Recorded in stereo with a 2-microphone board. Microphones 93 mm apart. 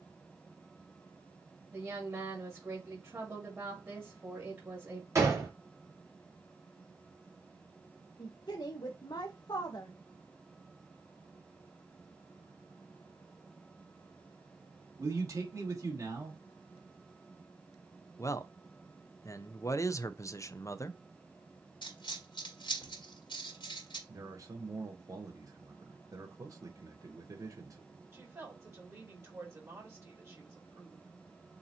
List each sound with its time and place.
1.7 s a woman speaking: 25° right (ahead or behind), 2.5 m
5.2 s a gunshot: 35° right (ahead or behind), 2.5 m
8.2 s a woman speaking: 55° left (ahead or behind), 0.9 m
15.0 s a man speaking: 35° right (ahead or behind), 2 m
18.2 s a man speaking: 35° left (ahead or behind), 0.5 m
21.8 s a dropped coin: 65° left (ahead or behind), 2 m
24.1 s a man speaking: 40° right (ahead or behind), 1.0 m
28.1 s a woman speaking: 30° right (ahead or behind), 3 m